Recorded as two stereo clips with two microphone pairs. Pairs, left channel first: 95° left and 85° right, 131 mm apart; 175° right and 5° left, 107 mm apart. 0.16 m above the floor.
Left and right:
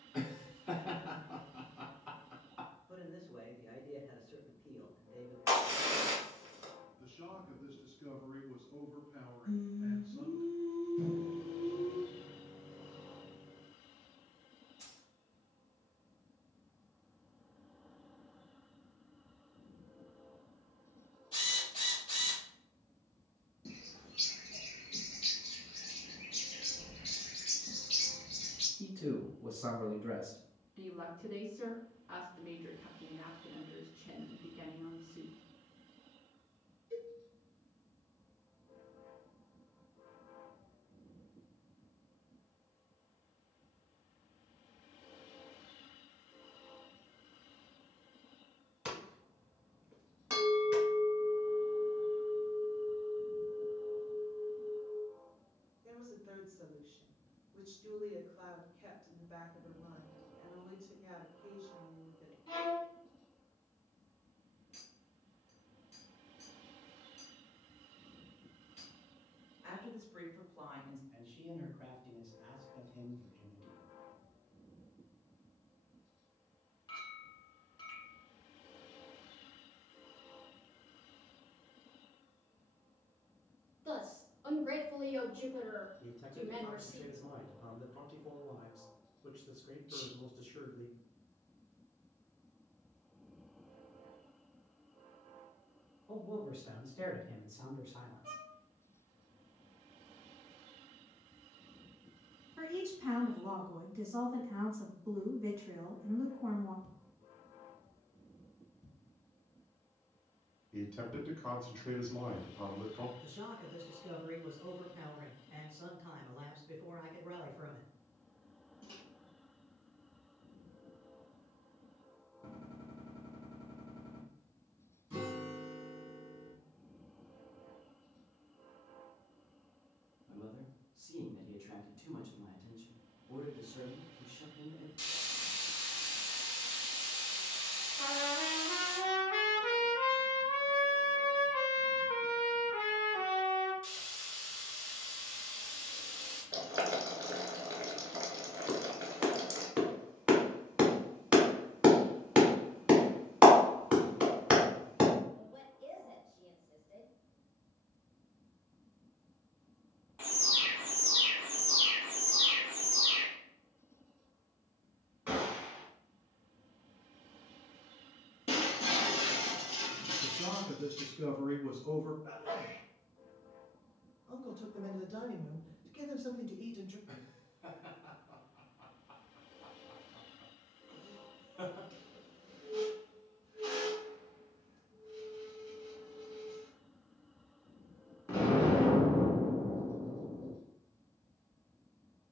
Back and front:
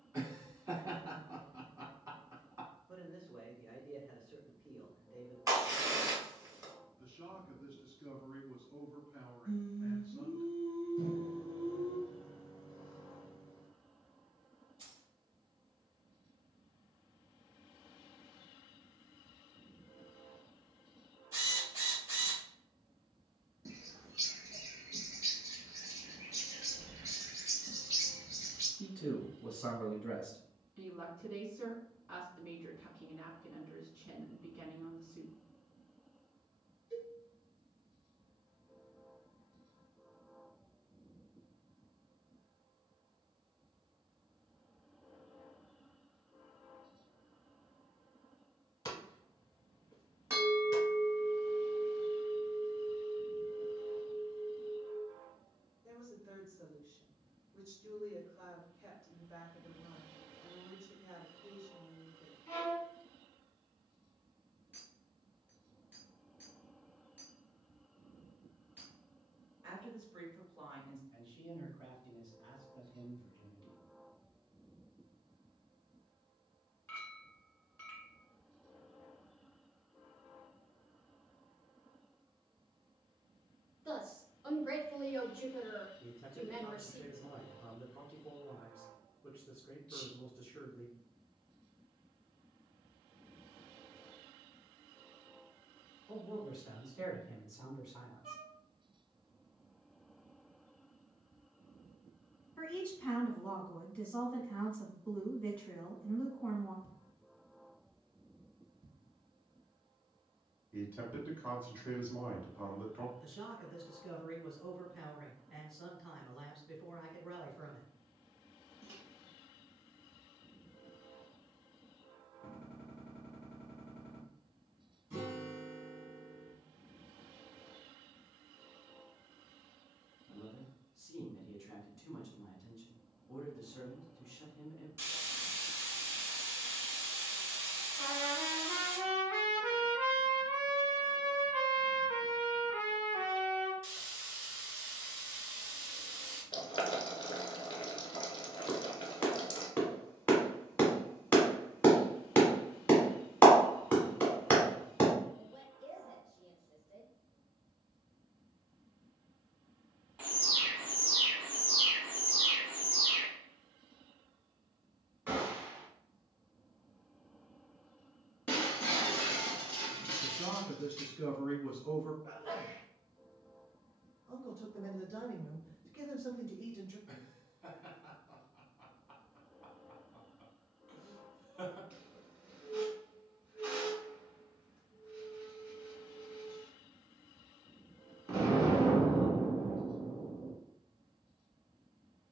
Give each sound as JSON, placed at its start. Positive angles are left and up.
{"t": 0.1, "sound": "laughter", "azimuth_deg": 0, "distance_m": 1.1}
{"t": 2.9, "sound": "a man speaking", "azimuth_deg": 25, "distance_m": 1.5}
{"t": 5.5, "sound": "a crack", "azimuth_deg": -30, "distance_m": 1.3}
{"t": 7.0, "sound": "a man speaking", "azimuth_deg": -20, "distance_m": 1.4}
{"t": 9.4, "sound": "singing", "azimuth_deg": 135, "distance_m": 1.1}
{"t": 11.0, "sound": "a microwave", "azimuth_deg": -160, "distance_m": 1.0}
{"t": 14.8, "sound": "keys jangling", "azimuth_deg": 35, "distance_m": 1.7}
{"t": 21.3, "sound": "a drill", "azimuth_deg": 60, "distance_m": 1.5}
{"t": 23.6, "sound": "a bird", "azimuth_deg": 65, "distance_m": 0.8}
{"t": 28.8, "sound": "a man speaking", "azimuth_deg": -105, "distance_m": 1.1}
{"t": 30.8, "sound": "a woman speaking", "azimuth_deg": -20, "distance_m": 1.7}
{"t": 36.9, "sound": "a cowbell", "azimuth_deg": -50, "distance_m": 1.5}
{"t": 48.9, "sound": "hammering", "azimuth_deg": -160, "distance_m": 1.0}
{"t": 50.3, "sound": "a bell", "azimuth_deg": -35, "distance_m": 1.0}
{"t": 55.8, "sound": "a woman speaking", "azimuth_deg": 20, "distance_m": 1.6}
{"t": 62.5, "sound": "a violin", "azimuth_deg": 130, "distance_m": 0.9}
{"t": 64.7, "sound": "a clink", "azimuth_deg": 80, "distance_m": 1.6}
{"t": 69.6, "sound": "a woman speaking", "azimuth_deg": -10, "distance_m": 1.3}
{"t": 71.1, "sound": "a man speaking", "azimuth_deg": 10, "distance_m": 1.8}
{"t": 76.9, "sound": "a clink", "azimuth_deg": 120, "distance_m": 1.1}
{"t": 83.8, "sound": "a woman speaking", "azimuth_deg": 60, "distance_m": 1.2}
{"t": 86.0, "sound": "a man speaking", "azimuth_deg": 125, "distance_m": 1.3}
{"t": 89.9, "sound": "whispering", "azimuth_deg": -95, "distance_m": 1.1}
{"t": 96.1, "sound": "a man speaking", "azimuth_deg": 85, "distance_m": 1.0}
{"t": 98.2, "sound": "a violin", "azimuth_deg": -30, "distance_m": 1.1}
{"t": 102.6, "sound": "a woman speaking", "azimuth_deg": -110, "distance_m": 1.1}
{"t": 106.8, "sound": "a thud", "azimuth_deg": 0, "distance_m": 0.5}
{"t": 110.7, "sound": "a man speaking", "azimuth_deg": 30, "distance_m": 1.0}
{"t": 113.2, "sound": "a man speaking", "azimuth_deg": -85, "distance_m": 1.0}
{"t": 118.8, "sound": "a microwave", "azimuth_deg": -45, "distance_m": 1.4}
{"t": 122.4, "sound": "a gunshot", "azimuth_deg": 115, "distance_m": 1.1}
{"t": 125.1, "sound": "a guitar", "azimuth_deg": -30, "distance_m": 1.7}
{"t": 130.3, "sound": "a man speaking", "azimuth_deg": 95, "distance_m": 1.3}
{"t": 135.0, "sound": "frying", "azimuth_deg": 65, "distance_m": 1.2}
{"t": 138.0, "sound": "a trumpet", "azimuth_deg": 65, "distance_m": 1.2}
{"t": 143.8, "sound": "frying", "azimuth_deg": 25, "distance_m": 1.5}
{"t": 146.5, "sound": "boiling", "azimuth_deg": -145, "distance_m": 0.6}
{"t": 148.7, "sound": "a clap", "azimuth_deg": -145, "distance_m": 0.9}
{"t": 155.4, "sound": "a woman speaking", "azimuth_deg": -10, "distance_m": 1.8}
{"t": 160.2, "sound": "an alarm", "azimuth_deg": -45, "distance_m": 0.8}
{"t": 165.3, "sound": "a gunshot", "azimuth_deg": -30, "distance_m": 0.9}
{"t": 168.5, "sound": "breaking glass", "azimuth_deg": 115, "distance_m": 0.9}
{"t": 170.2, "sound": "a man speaking", "azimuth_deg": -50, "distance_m": 1.2}
{"t": 172.2, "sound": "a sneeze", "azimuth_deg": -30, "distance_m": 1.3}
{"t": 174.3, "sound": "a man speaking", "azimuth_deg": 35, "distance_m": 1.7}
{"t": 177.1, "sound": "laughter", "azimuth_deg": 100, "distance_m": 1.0}
{"t": 181.9, "sound": "a squeak", "azimuth_deg": -60, "distance_m": 0.8}
{"t": 188.3, "sound": "an explosion", "azimuth_deg": 40, "distance_m": 1.0}